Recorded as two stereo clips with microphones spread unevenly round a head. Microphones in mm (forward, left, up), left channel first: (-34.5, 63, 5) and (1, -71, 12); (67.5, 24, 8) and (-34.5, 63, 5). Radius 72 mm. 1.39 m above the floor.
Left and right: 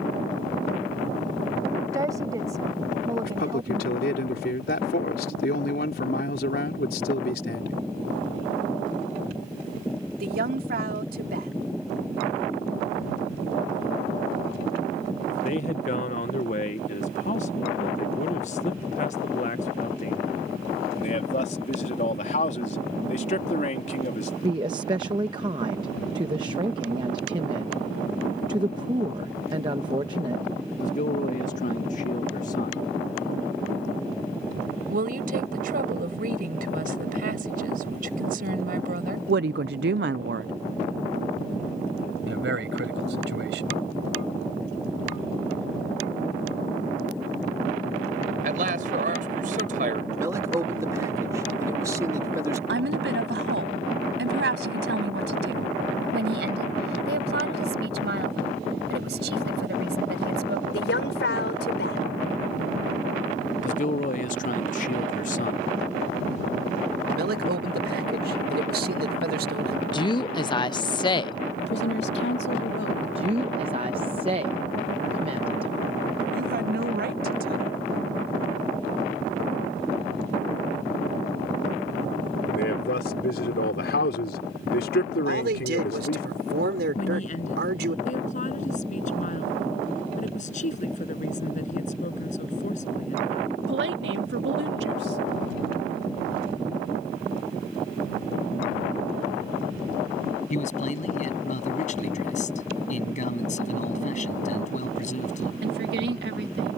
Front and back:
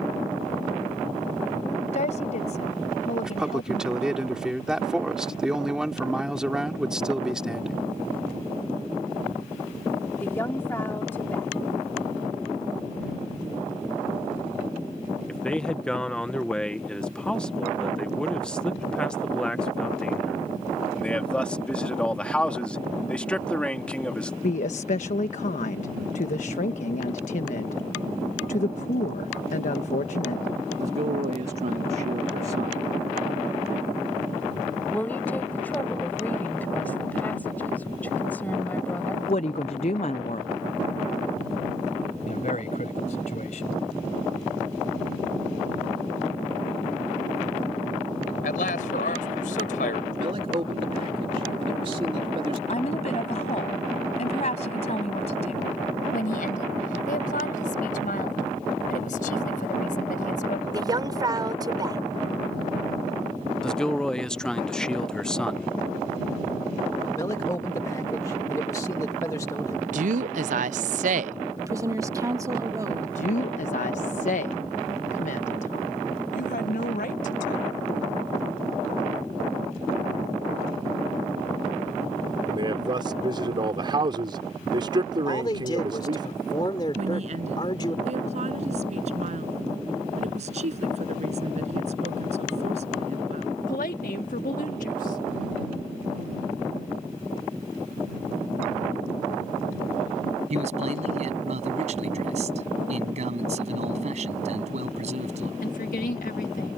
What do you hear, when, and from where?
1.9 s a woman speaking: 5° right
3.2 s a man speaking: 75° left
10.2 s a woman speaking: 95° right
15.3 s a man speaking: 60° left
20.9 s a man speaking: 60° left
24.4 s a woman speaking: 15° right
30.8 s a man speaking: 140° left
34.9 s a woman speaking: 100° right
39.3 s a woman speaking: 65° right
42.3 s a man speaking: 70° right
48.4 s a man speaking: 35° right
50.2 s a man speaking: 145° right
52.7 s a woman speaking: 70° right
56.1 s a woman speaking: 55° right
60.7 s a woman speaking: 105° left
63.6 s a man speaking: 65° left
67.2 s a man speaking: 90° right
69.9 s a woman speaking: 165° left
71.6 s a woman speaking: 100° left
73.2 s a woman speaking: 20° right
76.3 s a woman speaking: 45° right
82.5 s a man speaking: 110° left
85.2 s a man speaking: 85° right
87.0 s a woman speaking: 140° left
93.7 s a woman speaking: 60° right
100.5 s a man speaking: 140° left
105.6 s a woman speaking: 50° right